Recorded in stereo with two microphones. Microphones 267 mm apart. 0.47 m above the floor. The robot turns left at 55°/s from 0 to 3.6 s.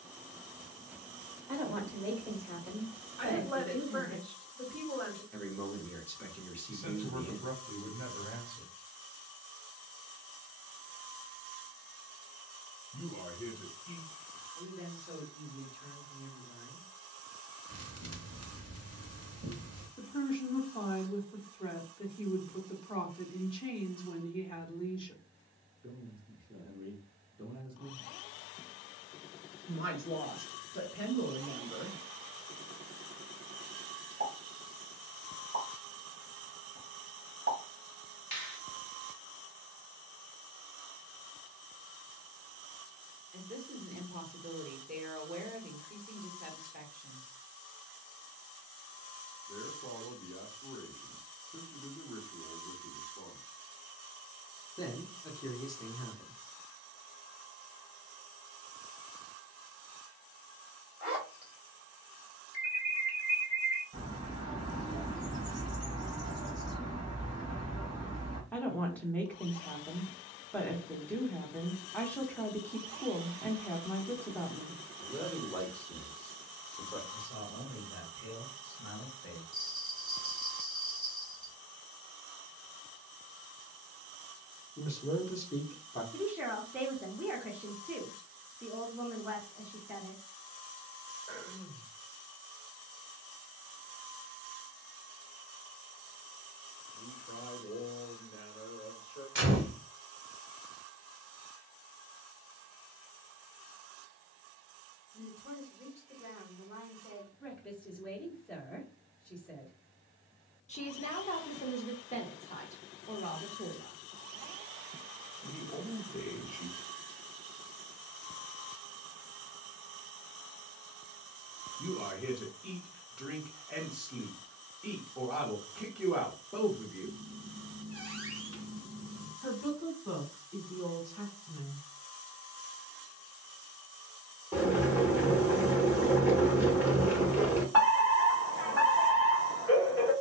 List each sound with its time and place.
1.5 s a woman speaking: 165° right, 1.2 m; by 4.2 s 80° left, 1.2 m
3.2 s a woman speaking: 20° left (ahead or behind), 1.5 m; by 5.2 s 5° left (ahead or behind), 1.5 m
5.3 s a man speaking: 5° left (ahead or behind), 0.8 m
6.7 s a man speaking: 35° right (ahead or behind), 1.7 m
12.9 s a man speaking: 60° left (ahead or behind), 1.4 m
14.6 s a man speaking: 40° right (ahead or behind), 1.1 m
17.7 s a thud: 65° right (ahead or behind), 0.7 m
20.0 s a woman speaking: 20° left (ahead or behind), 0.8 m
25.8 s a man speaking: 20° right (ahead or behind), 0.8 m
29.7 s a woman speaking: 25° left (ahead or behind), 1.0 m
34.2 s a pop: 45° right (ahead or behind), 1.2 m
38.3 s a finger snap: 5° left (ahead or behind), 1.7 m
43.3 s a woman speaking: 35° right (ahead or behind), 1.0 m
49.5 s a man speaking: 20° left (ahead or behind), 0.8 m
54.8 s a man speaking: 15° left (ahead or behind), 0.7 m
61.0 s a zipper: 35° right (ahead or behind), 1.5 m
62.5 s an alarm: 45° right (ahead or behind), 1.2 m
63.9 s a bird: 25° right (ahead or behind), 1.1 m
68.5 s a woman speaking: 5° left (ahead or behind), 0.8 m
75.0 s a man speaking: 5° left (ahead or behind), 0.9 m
77.1 s a man speaking: 45° left (ahead or behind), 1.0 m
79.5 s a bell: 5° left (ahead or behind), 1.8 m
84.8 s a man speaking: 10° left (ahead or behind), 0.8 m
86.1 s a woman speaking: 5° right (ahead or behind), 0.9 m
91.3 s throat clearing: 15° left (ahead or behind), 1.3 m
97.0 s a man speaking: 50° left (ahead or behind), 1.1 m
99.3 s a gunshot: 50° right (ahead or behind), 1.5 m
105.1 s a woman speaking: 10° right (ahead or behind), 1.4 m
107.4 s a woman speaking: 5° left (ahead or behind), 1.0 m
110.7 s a woman speaking: 25° left (ahead or behind), 0.7 m
115.4 s a man speaking: 30° left (ahead or behind), 0.8 m
121.8 s a man speaking: 5° right (ahead or behind), 0.7 m
127.0 s a squeak: 60° right (ahead or behind), 1.4 m
129.4 s a woman speaking: 20° left (ahead or behind), 1.7 m
134.5 s boiling: 10° right (ahead or behind), 1.0 m
137.7 s a fire alarm: 5° right (ahead or behind), 1.7 m